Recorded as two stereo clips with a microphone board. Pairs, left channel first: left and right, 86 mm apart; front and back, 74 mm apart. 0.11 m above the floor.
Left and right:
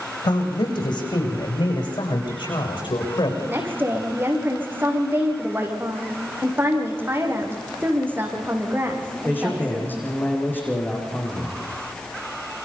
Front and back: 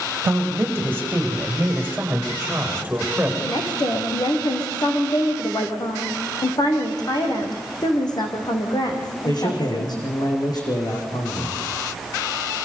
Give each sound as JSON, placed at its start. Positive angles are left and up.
{"t": 0.2, "sound": "a woman speaking", "azimuth_deg": 115, "distance_m": 6.5}
{"t": 3.4, "sound": "a woman speaking", "azimuth_deg": -25, "distance_m": 6.0}
{"t": 9.2, "sound": "a man speaking", "azimuth_deg": 25, "distance_m": 6.5}